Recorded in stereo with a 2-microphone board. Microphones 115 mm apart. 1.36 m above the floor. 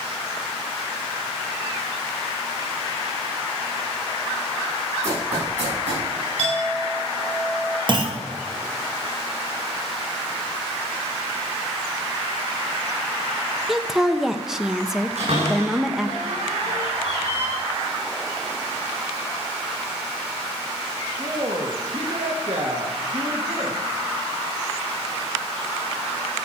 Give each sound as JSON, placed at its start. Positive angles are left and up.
{"t": 5.0, "sound": "running footsteps", "side_deg": -80, "distance_m": 8.0}
{"t": 6.4, "sound": "a clink", "side_deg": -80, "distance_m": 7.0}
{"t": 7.9, "sound": "a clunk", "side_deg": -45, "distance_m": 1.2}
{"t": 13.7, "sound": "a woman speaking", "side_deg": -5, "distance_m": 0.8}
{"t": 15.2, "sound": "a cupboard door", "side_deg": -80, "distance_m": 7.5}
{"t": 21.2, "sound": "a woman speaking", "side_deg": -55, "distance_m": 1.8}